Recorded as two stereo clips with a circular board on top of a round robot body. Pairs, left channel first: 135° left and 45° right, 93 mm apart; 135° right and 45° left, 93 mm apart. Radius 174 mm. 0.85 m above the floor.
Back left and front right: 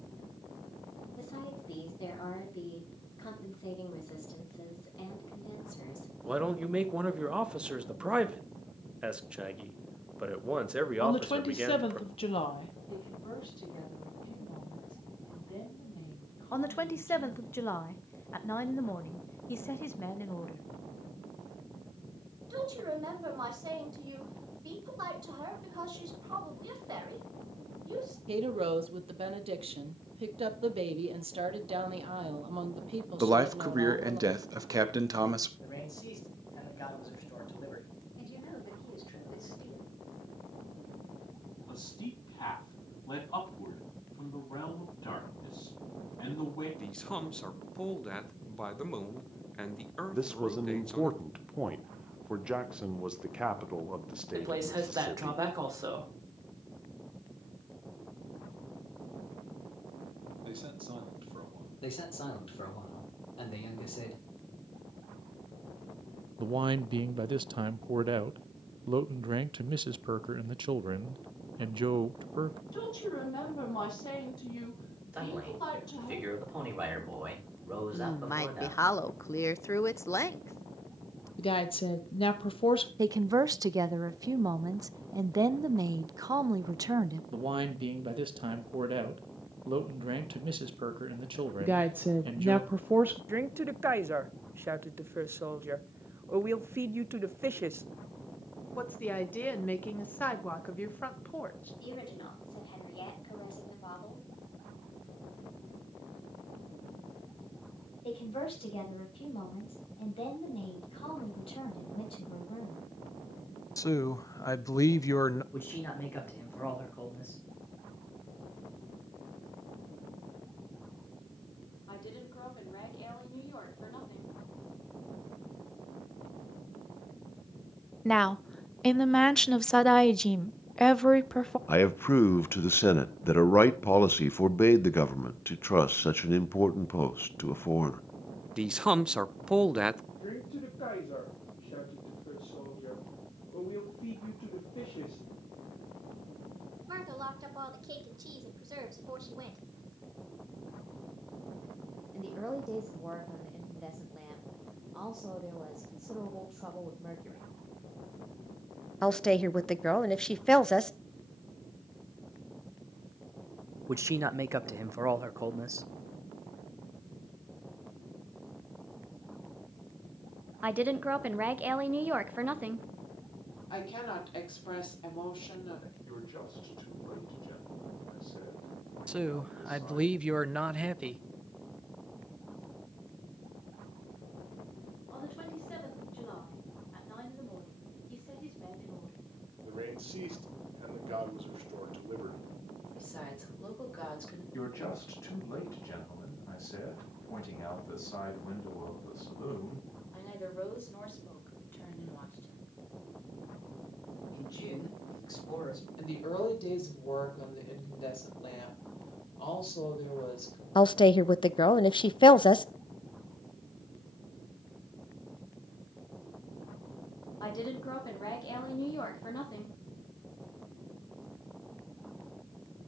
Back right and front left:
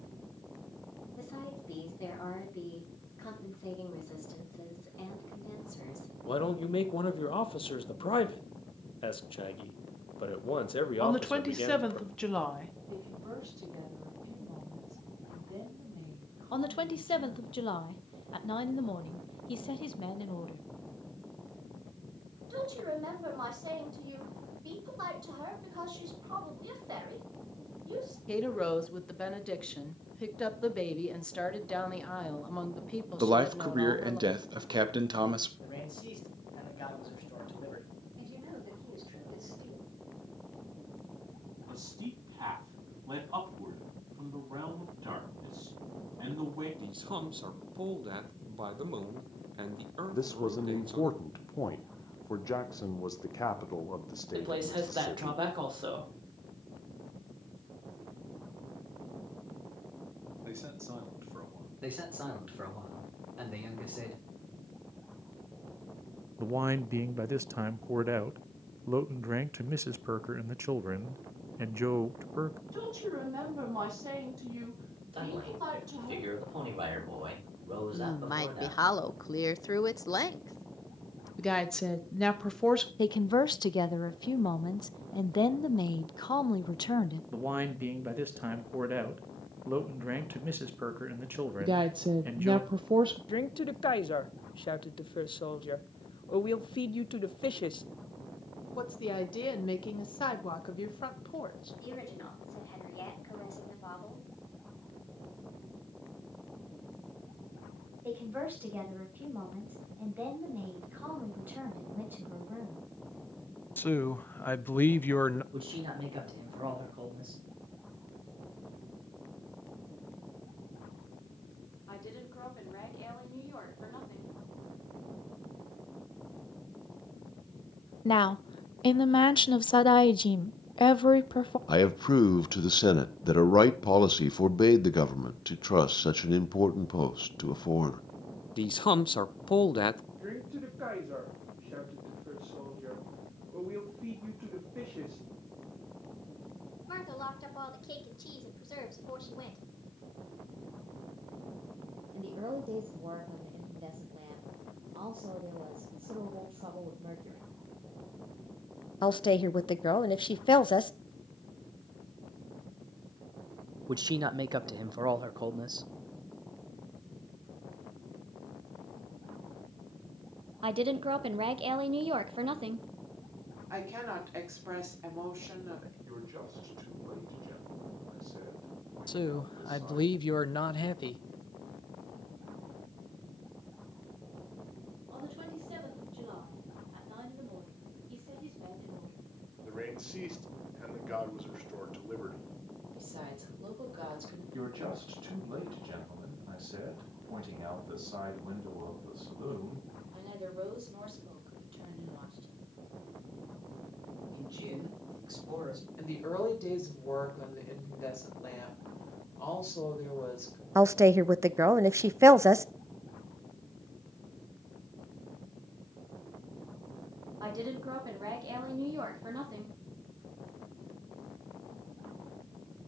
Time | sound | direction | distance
1.2 | a woman speaking | 165° left | 3.5 m
6.3 | a man speaking | 125° right | 1.3 m
11.0 | a woman speaking | 145° left | 1.7 m
12.9 | a woman speaking | 95° left | 7.5 m
16.5 | a woman speaking | 160° right | 1.0 m
22.5 | a woman speaking | straight ahead | 4 m
28.3 | a woman speaking | 55° right | 1.3 m
33.2 | a man speaking | 5° left | 1.0 m
35.6 | a man speaking | 175° right | 3.5 m
38.2 | a woman speaking | 90° left | 7.5 m
41.7 | a man speaking | 85° left | 7.5 m
46.8 | a man speaking | 55° left | 1.4 m
50.1 | a man speaking | 120° right | 1.1 m
54.3 | a woman speaking | 10° left | 3 m
60.4 | a man speaking | 15° right | 2.5 m
61.8 | a man speaking | 120° left | 4.5 m
66.4 | a man speaking | 15° right | 0.5 m
72.7 | a woman speaking | 90° left | 7 m
75.1 | a man speaking | 30° left | 6.5 m
77.9 | a woman speaking | 175° right | 0.6 m
81.4 | a woman speaking | 140° left | 1.3 m
83.0 | a woman speaking | 95° right | 0.6 m
87.3 | a man speaking | 20° right | 1.5 m
91.6 | a woman speaking | 25° left | 0.7 m
93.3 | a woman speaking | 110° right | 0.6 m
98.8 | a woman speaking | 155° right | 1.0 m
101.8 | a woman speaking | 165° left | 5.5 m
108.0 | a woman speaking | 115° left | 5 m
113.8 | a man speaking | 165° left | 0.6 m
115.5 | a man speaking | 70° left | 3 m
121.9 | a woman speaking | 175° left | 4 m
128.1 | a woman speaking | 145° right | 0.5 m
131.7 | a man speaking | 165° right | 0.7 m
138.6 | a man speaking | 125° right | 0.5 m
140.2 | a woman speaking | 110° left | 2.5 m
146.9 | a woman speaking | 90° right | 3 m
152.1 | a woman speaking | 40° left | 1.7 m
159.0 | a woman speaking | 145° right | 0.7 m
163.9 | a man speaking | 10° left | 0.6 m
170.6 | a woman speaking | 25° left | 0.8 m
173.7 | a woman speaking | 105° left | 3.5 m
176.0 | a man speaking | 90° left | 7.5 m
179.1 | a man speaking | 125° right | 0.5 m
185.1 | a woman speaking | 60° left | 4 m
189.7 | a man speaking | 35° right | 3 m
192.9 | a woman speaking | 60° left | 5.5 m
194.5 | a man speaking | 75° left | 6 m
200.1 | a woman speaking | 65° left | 5 m
204.3 | a man speaking | 85° left | 7.5 m
206.0 | a woman speaking | 160° left | 4 m
210.8 | a woman speaking | 105° left | 0.5 m
217.4 | a woman speaking | 90° left | 3 m